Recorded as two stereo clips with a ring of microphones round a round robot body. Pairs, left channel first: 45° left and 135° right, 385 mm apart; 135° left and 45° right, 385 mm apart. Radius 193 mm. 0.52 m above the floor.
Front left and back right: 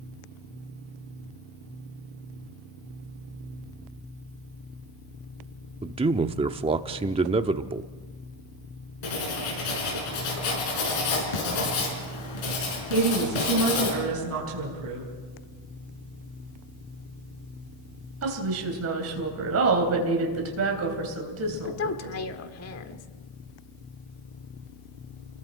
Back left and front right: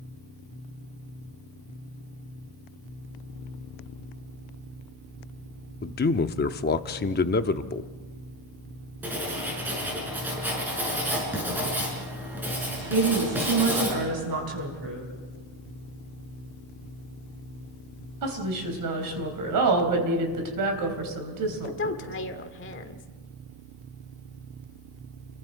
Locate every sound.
5.8 s a man speaking: 165° left, 0.7 m
9.0 s writing: 40° left, 5.5 m
12.9 s a woman speaking: 80° right, 4.5 m
18.2 s a woman speaking: 85° right, 3.5 m
21.6 s a woman speaking: 85° left, 1.7 m